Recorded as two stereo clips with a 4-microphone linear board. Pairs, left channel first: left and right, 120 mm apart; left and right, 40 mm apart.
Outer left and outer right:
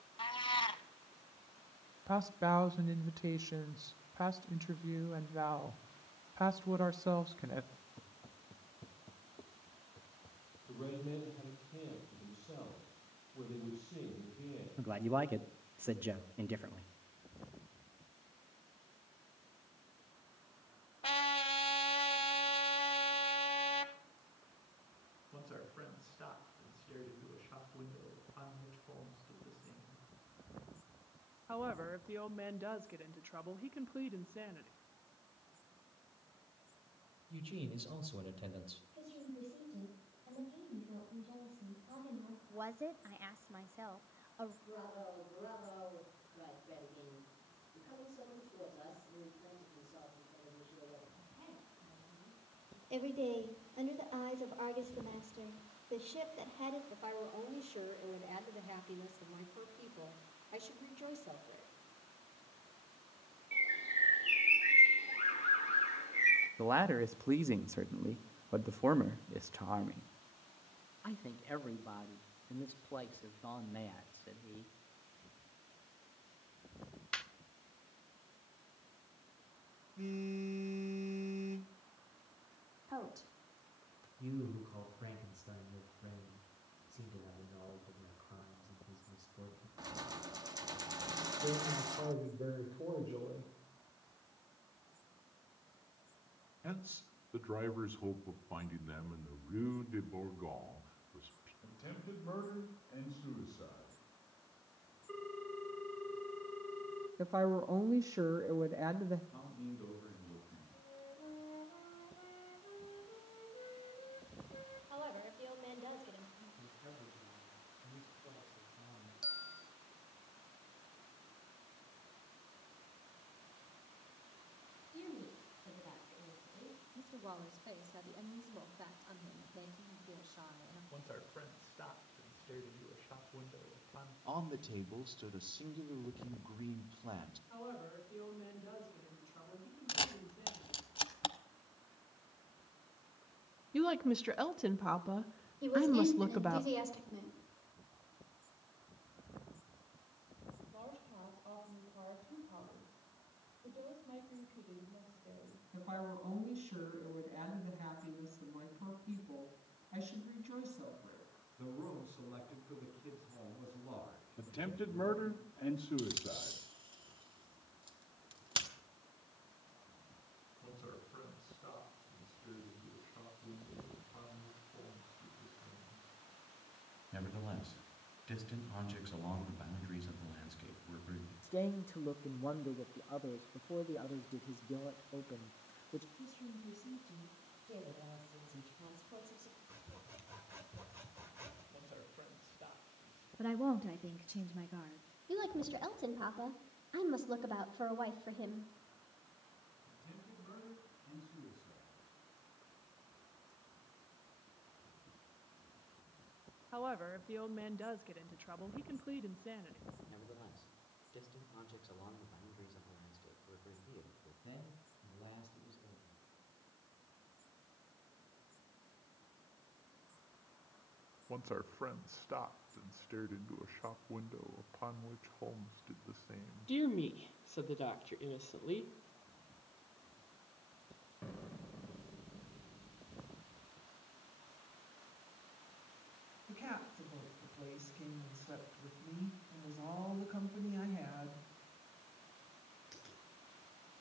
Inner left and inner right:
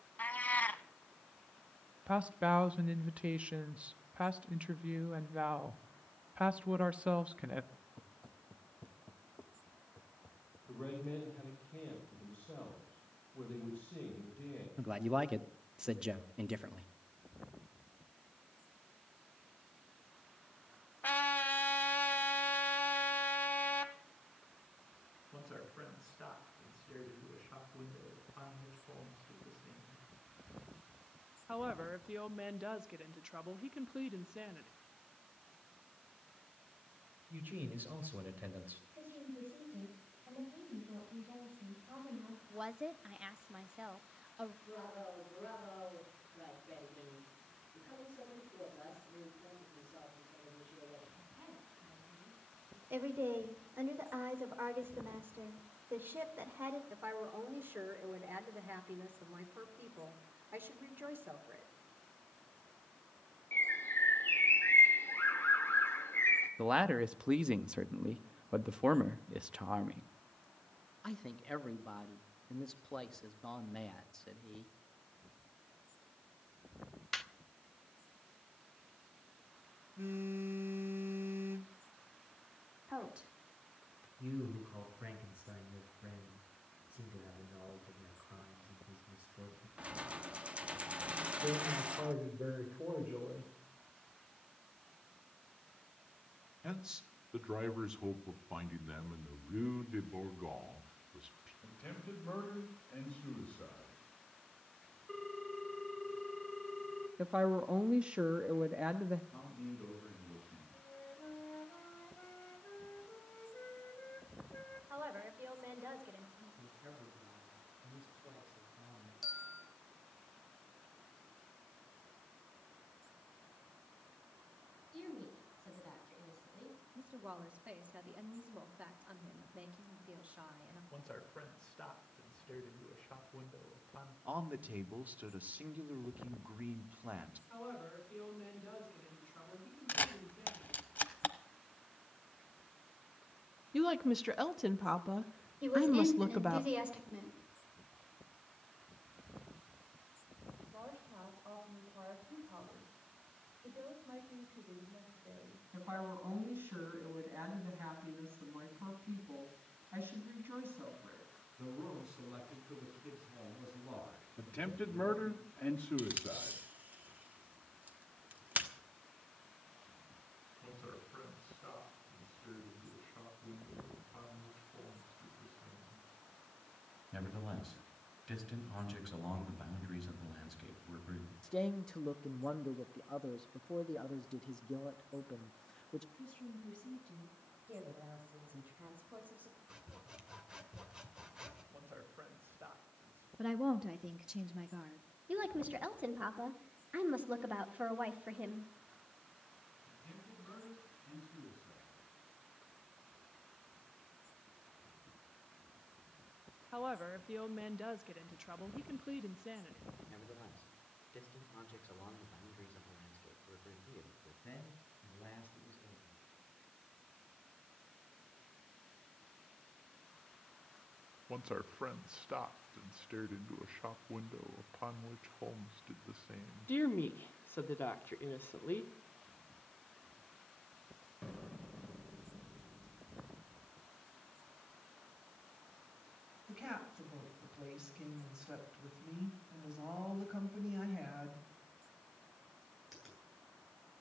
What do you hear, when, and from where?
0.2 s a cat meowing: 45° left (ahead or behind), 0.7 m
2.1 s a woman speaking: 30° right (ahead or behind), 0.6 m
7.7 s footsteps: 15° left (ahead or behind), 1.5 m; by 10.6 s 65° left (ahead or behind), 1.5 m
10.7 s a man speaking: 30° left (ahead or behind), 4 m
14.8 s a man speaking: 15° right (ahead or behind), 0.9 m
21.0 s a trumpet: 55° left (ahead or behind), 1.5 m
25.3 s a man speaking: 5° left (ahead or behind), 7 m
31.5 s a woman speaking: 20° right (ahead or behind), 0.7 m
37.3 s a man speaking: 50° right (ahead or behind), 3 m
38.9 s a woman speaking: 60° right (ahead or behind), 4 m
42.5 s a woman speaking: 20° right (ahead or behind), 0.6 m
44.6 s a woman speaking: 25° left (ahead or behind), 9 m
51.2 s a woman speaking: 40° right (ahead or behind), 6 m
52.9 s a woman speaking: 65° right (ahead or behind), 2.5 m
56.9 s a woman speaking: 65° right (ahead or behind), 2.5 m
63.5 s a bird: 70° left (ahead or behind), 1.5 m
66.6 s a man speaking: 25° right (ahead or behind), 0.6 m
71.0 s a man speaking: 15° left (ahead or behind), 0.9 m
77.1 s laughter: 10° left (ahead or behind), 1.0 m
80.0 s a phone buzzing: 85° right, 0.7 m
82.9 s a woman speaking: 30° right (ahead or behind), 1.8 m
84.2 s a man speaking: 35° right (ahead or behind), 7 m
89.8 s keys jangling: 35° right (ahead or behind), 0.8 m
91.4 s a man speaking: 40° right (ahead or behind), 3.5 m
96.6 s a man speaking: 20° right (ahead or behind), 1.6 m
101.6 s a man speaking: 30° left (ahead or behind), 4 m
105.1 s a ringtone: 10° left (ahead or behind), 1.2 m
107.2 s a woman speaking: 30° right (ahead or behind), 0.7 m
109.3 s a man speaking: 20° left (ahead or behind), 7.5 m
110.7 s a flute: 55° left (ahead or behind), 3.5 m
114.9 s a woman speaking: 65° right (ahead or behind), 3 m
116.4 s a man speaking: 25° right (ahead or behind), 8 m
119.2 s a bell: 5° right (ahead or behind), 2.5 m
124.9 s a woman speaking: 15° left (ahead or behind), 6 m
127.0 s a woman speaking: 35° right (ahead or behind), 1.5 m
130.9 s a man speaking: 15° left (ahead or behind), 2 m
134.2 s a man speaking: 45° right (ahead or behind), 1.1 m
137.5 s a woman speaking: 30° left (ahead or behind), 8.5 m
139.9 s a camera shutter: 45° left (ahead or behind), 0.7 m
143.7 s a woman speaking: 5° right (ahead or behind), 0.7 m
145.6 s a woman speaking: 30° right (ahead or behind), 3 m
150.7 s a woman speaking: 75° right (ahead or behind), 3.5 m
155.7 s a woman speaking: 70° right (ahead or behind), 7.5 m
161.6 s a man speaking: 15° right (ahead or behind), 7 m
164.4 s a man speaking: 45° left (ahead or behind), 1.6 m
166.0 s tape being pulled: 45° right (ahead or behind), 1.5 m
170.6 s a man speaking: 35° left (ahead or behind), 8.5 m
177.1 s a man speaking: centre (ahead or behind), 4 m
181.4 s a man speaking: 20° left (ahead or behind), 0.6 m
186.1 s a woman speaking: 25° left (ahead or behind), 5 m
187.7 s a woman speaking: 50° right (ahead or behind), 2.5 m
189.7 s sawing: 20° right (ahead or behind), 2 m
191.7 s a man speaking: 80° right, 3 m
193.4 s a woman speaking: 15° right (ahead or behind), 0.7 m
195.3 s a woman speaking: 40° right (ahead or behind), 1.7 m
199.9 s a man speaking: 35° left (ahead or behind), 7.5 m
206.7 s a woman speaking: 15° right (ahead or behind), 0.6 m
210.1 s a man speaking: 40° left (ahead or behind), 2 m
214.4 s a man speaking: 50° left (ahead or behind), 5 m
221.3 s a man speaking: 25° right (ahead or behind), 0.7 m
226.7 s a woman speaking: 65° left (ahead or behind), 1.1 m
231.2 s an explosion: 15° left (ahead or behind), 1.2 m
236.5 s a woman speaking: 20° right (ahead or behind), 4 m
242.9 s a finger snap: centre (ahead or behind), 9 m